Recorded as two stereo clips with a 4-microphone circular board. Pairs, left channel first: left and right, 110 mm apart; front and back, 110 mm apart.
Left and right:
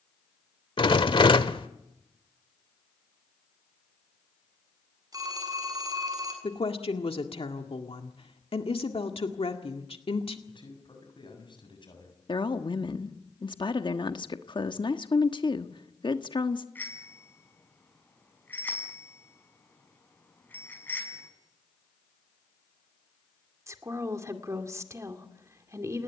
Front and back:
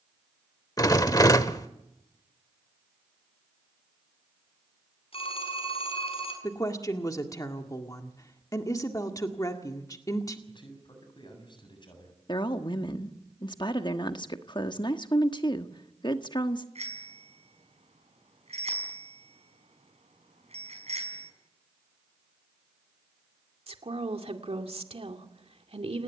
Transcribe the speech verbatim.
The question was a terrible one, and Isabel took refuge in t- The two perfectly understood each other. They're all women. In spite of their nondescript clothes, nice women too. Good, strong. s- Squirrels have grown still, and even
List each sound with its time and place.
0.8 s a rattle: 55° left, 1.0 m
5.1 s a phone ringing: 35° right, 6.5 m
6.4 s a woman speaking: 60° left, 1.9 m
10.5 s a man speaking: 45° left, 7.5 m
12.3 s a woman speaking: 45° left, 1.3 m
16.8 s a bicycle bell: 165° left, 5 m
23.7 s a woman speaking: 155° right, 2 m